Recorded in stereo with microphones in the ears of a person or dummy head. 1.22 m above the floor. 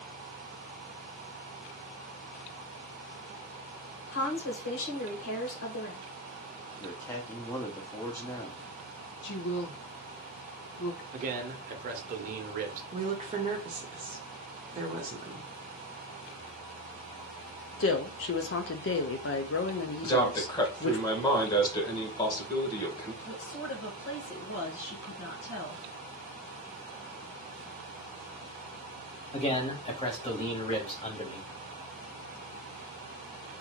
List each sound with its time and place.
4.1 s a woman speaking: 80° left, 1.7 m
6.8 s a man speaking: 15° left (ahead or behind), 0.9 m
9.2 s a woman speaking: 60° left (ahead or behind), 1.6 m
11.1 s a man speaking: 45° right (ahead or behind), 1.0 m
12.9 s a woman speaking: 20° right (ahead or behind), 0.8 m
17.8 s a woman speaking: 55° left (ahead or behind), 0.7 m
20.0 s a man speaking: 20° left (ahead or behind), 1.5 m
23.2 s a woman speaking: 60° left (ahead or behind), 1.4 m
29.3 s a man speaking: 30° left (ahead or behind), 1.2 m